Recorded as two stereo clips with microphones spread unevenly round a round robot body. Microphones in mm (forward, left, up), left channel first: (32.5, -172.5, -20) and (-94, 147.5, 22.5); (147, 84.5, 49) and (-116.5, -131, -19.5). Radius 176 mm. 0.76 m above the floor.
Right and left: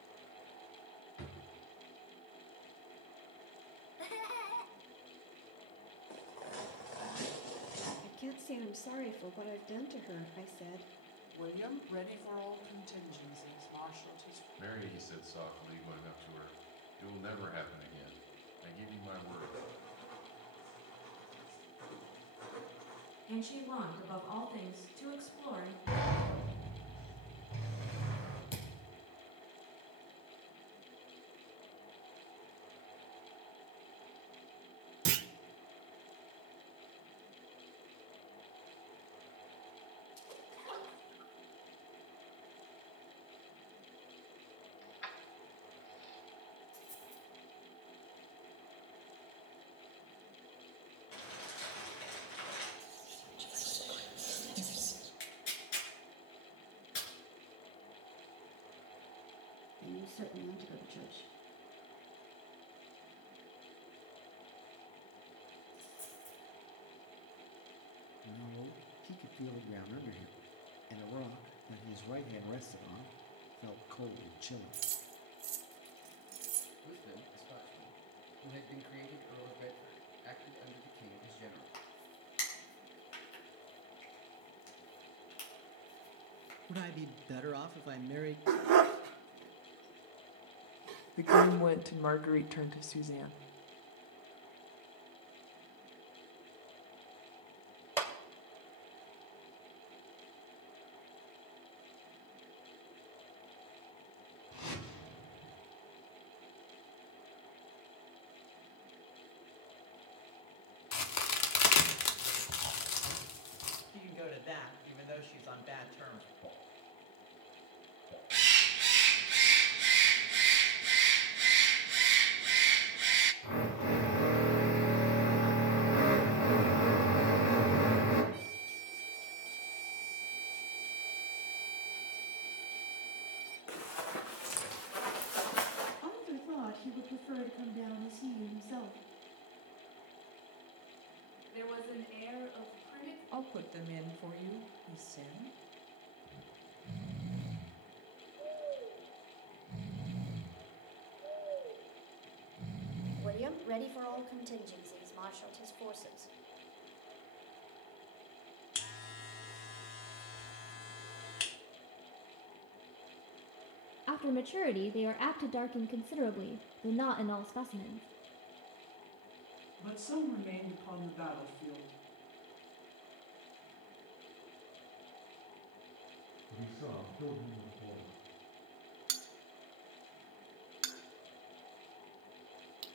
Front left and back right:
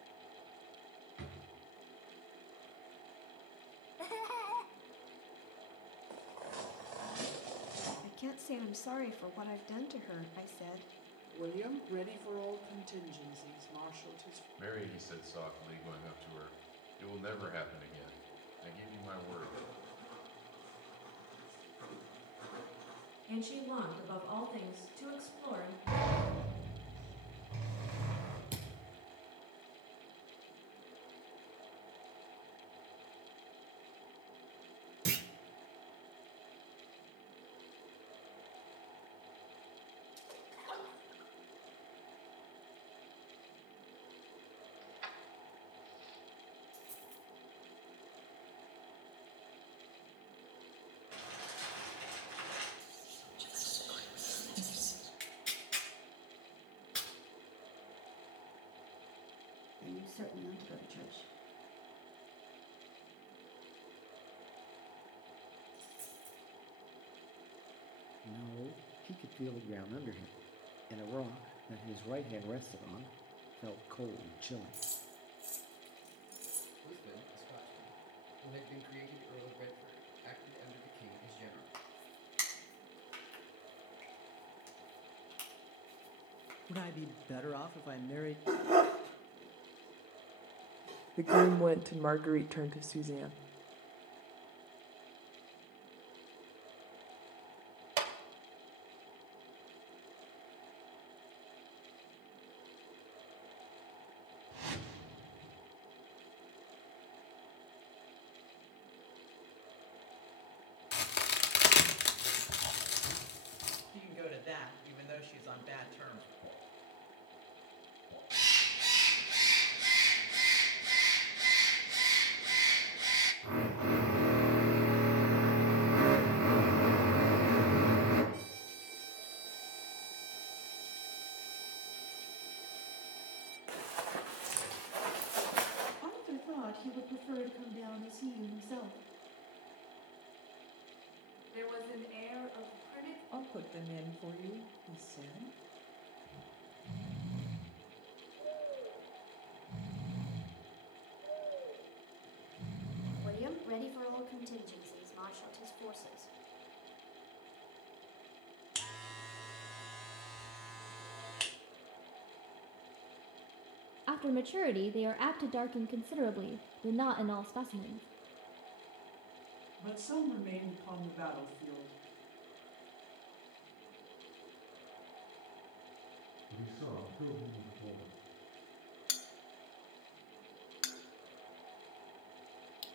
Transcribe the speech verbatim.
I can't say I'm sorry for what I've done to her, I said. William, ready for all contingencies, marshaled his... Mary, he said softly, going up to her, it will never happen again. I give you my word. And she longed, above all things, to explore. And you certainly want to go to church. No, he could feel the ground under him, and a rock that his right hand rested on felt cold and chilly. Ruthven, a Scotsman, who had been created Earl of Bedford, acted under the king as general. Would I be better off if I married... The groom went, and Marguerite turned to Suzanne. You can go to that, even though she's on bad terms. He would prefer to come down as he himself. There was an air of primitive... I'll put them in for you, he said. William, ready for all contingencies, marshaled his forces. After maturity, they are apt to darken considerably, though not in all specimens. But some remain upon the battlefield. We saw building the wall.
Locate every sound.
1.2 s a drawer: 80° right, 3 m
4.0 s laughter: 55° right, 0.9 m
6.1 s footsteps: 125° right, 4.5 m; by 7.9 s 120° right, 7 m
8.0 s a woman speaking: 5° right, 1.2 m
11.3 s a woman speaking: 75° right, 1.6 m
14.6 s a man speaking: 50° right, 3.5 m
19.3 s writing: 90° right, 9.5 m
23.3 s a woman speaking: 80° right, 8.5 m
25.9 s a sliding door: 120° right, 5.5 m
28.5 s a thud: 70° right, 4.5 m
35.0 s a clunk: 150° left, 0.7 m
40.2 s a splash: 65° right, 8.5 m
44.8 s keys jangling: 125° right, 3.5 m
46.7 s a dropped coin: 70° right, 6 m
51.1 s crumpling: 100° right, 9 m
52.8 s whispering: 175° right, 0.7 m
55.2 s tearing paper: 45° right, 3.5 m
59.8 s a woman speaking: 75° right, 8 m
65.7 s a dropped coin: 115° right, 8.5 m
68.2 s a man speaking: 55° right, 1.0 m
74.7 s keys jangling: 140° left, 1.9 m
76.8 s a man speaking: 75° right, 4.5 m
81.7 s a crack: 60° right, 4 m
86.7 s a man speaking: 140° left, 0.7 m
88.5 s a dog barking: 145° left, 1.3 m
91.2 s a woman speaking: 65° right, 0.8 m
98.0 s a clap: 150° right, 2.5 m
104.5 s a whoosh: 110° right, 2 m
110.9 s a crack: 25° right, 1.0 m
113.9 s a woman speaking: 80° right, 3 m
116.4 s dripping: 10° right, 4.5 m
118.3 s a bird: 160° left, 0.8 m
123.4 s a drill: 90° right, 4 m
128.3 s a violin: 175° left, 1.9 m
133.7 s running footsteps: 110° right, 3 m; by 135.9 s 120° right, 4 m
136.0 s a woman speaking: 55° right, 7 m
141.5 s a woman speaking: 105° right, 9 m
143.3 s a woman speaking: 140° left, 1.4 m
146.3 s snoring: 175° left, 1.1 m
153.2 s a woman speaking: 95° left, 1.6 m
158.8 s a buzzer: 30° right, 0.7 m
164.1 s a woman speaking: 105° right, 0.7 m
169.8 s a woman speaking: 110° right, 6 m
176.5 s a man speaking: 85° right, 8.5 m
179.1 s a bell: 60° left, 1.2 m